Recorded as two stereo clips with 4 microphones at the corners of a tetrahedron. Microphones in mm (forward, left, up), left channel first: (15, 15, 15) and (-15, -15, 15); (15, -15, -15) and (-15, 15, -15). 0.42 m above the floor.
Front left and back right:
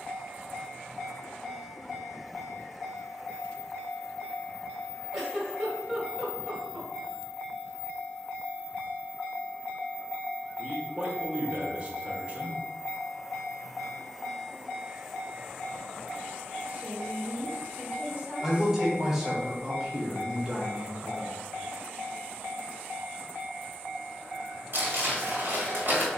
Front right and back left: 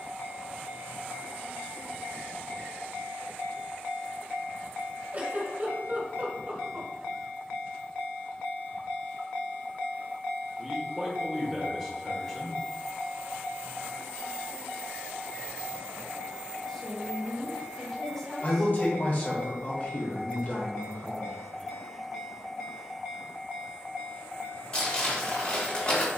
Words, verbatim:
We quite believe that, Missus Henderson. I will take my supper up here in the dining hall.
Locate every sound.
5.1 s a giggle: 145° left, 1.2 m
10.6 s a man speaking: 135° right, 1.0 m
16.7 s a woman speaking: 120° right, 1.2 m
18.4 s a man speaking: 60° right, 1.0 m
24.7 s crumpling: 105° right, 1.5 m